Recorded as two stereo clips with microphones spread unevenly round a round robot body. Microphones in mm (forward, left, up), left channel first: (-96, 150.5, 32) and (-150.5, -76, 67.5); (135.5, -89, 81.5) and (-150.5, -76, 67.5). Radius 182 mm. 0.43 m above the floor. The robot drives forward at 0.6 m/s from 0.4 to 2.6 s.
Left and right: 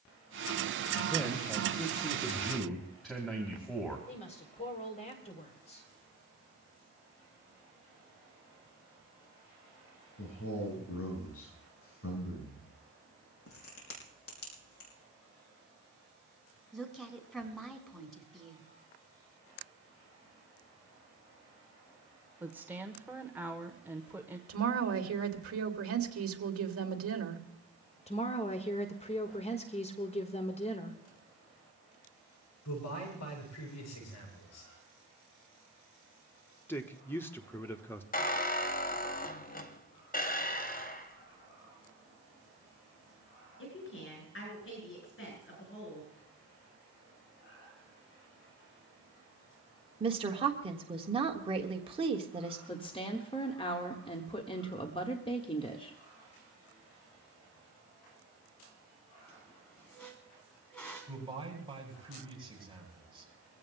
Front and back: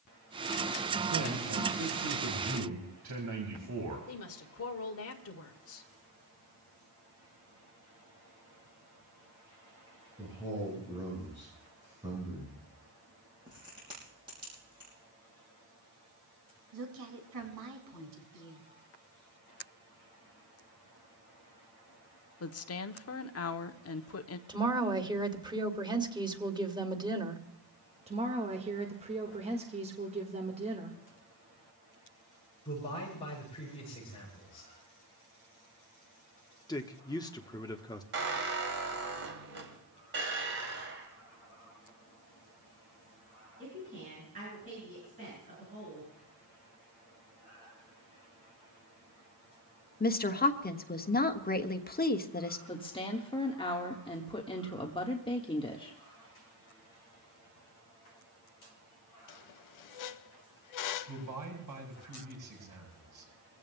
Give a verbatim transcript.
Then, on the fifteenth of June, ten ninety-four, they must have quarreled afterwards. The hall rose, thundering. Look at it from my point of view. Let's stand for an hour and put it... Tomorrow I hear the Preobrazhenskys will give them a dinner. Tomorrow I hear the Preobrazhenskys will give them a dinner. Go by and by the previous examples. Stick used to primitive custom. If you can, I will pay the expense of the whole. Mister Hopkins was not greatly pleased that a... Let's stand for an hour and put into a buttered baking dish. Go by and by the previous examples.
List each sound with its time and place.
1.1 s a man speaking: 155° left, 2.5 m; by 4.0 s 165° left, 3 m
4.1 s a woman speaking: 25° left, 1.9 m
10.2 s a man speaking: 100° left, 9.5 m
13.5 s a crack: 100° left, 5.5 m
16.7 s a woman speaking: 165° left, 4 m
22.4 s a woman speaking: 15° right, 1.0 m
24.5 s a woman speaking: 110° right, 2 m
28.1 s a woman speaking: 120° left, 1.5 m
32.6 s a man speaking: 70° left, 8.5 m
36.7 s a man speaking: 55° left, 1.1 m
38.1 s a squeak: 125° left, 2 m
43.6 s a woman speaking: 110° left, 7.5 m
50.0 s a woman speaking: 40° right, 1.4 m
52.7 s a woman speaking: 60° left, 1.4 m
59.3 s a squeak: 15° right, 0.6 m
61.1 s a man speaking: 175° right, 9.5 m